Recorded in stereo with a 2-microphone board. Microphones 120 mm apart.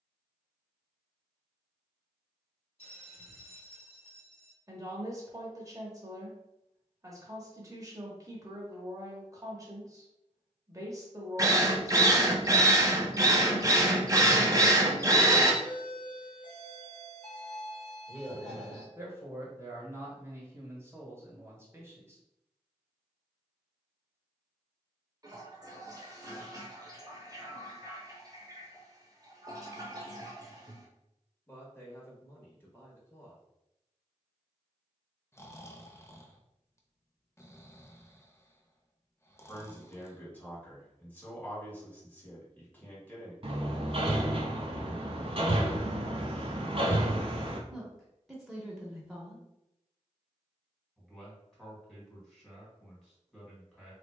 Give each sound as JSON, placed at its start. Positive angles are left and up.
{"t": 2.8, "sound": "a bell", "side_deg": 60, "distance_m": 0.8}
{"t": 4.7, "sound": "a woman speaking", "side_deg": -25, "distance_m": 0.9}
{"t": 11.4, "sound": "a drill", "side_deg": -25, "distance_m": 0.6}
{"t": 15.6, "sound": "a doorbell", "side_deg": 0, "distance_m": 1.3}
{"t": 18.9, "sound": "a man speaking", "side_deg": -20, "distance_m": 1.2}
{"t": 25.2, "sound": "a toilet flushing", "side_deg": -30, "distance_m": 0.9}
{"t": 31.5, "sound": "a man speaking", "side_deg": 20, "distance_m": 0.9}
{"t": 35.3, "sound": "snoring", "side_deg": 25, "distance_m": 0.5}
{"t": 39.5, "sound": "a man speaking", "side_deg": 15, "distance_m": 1.6}
{"t": 43.4, "sound": "hammering", "side_deg": -50, "distance_m": 0.6}
{"t": 47.7, "sound": "a woman speaking", "side_deg": 0, "distance_m": 0.8}
{"t": 51.0, "sound": "a man speaking", "side_deg": 5, "distance_m": 1.7}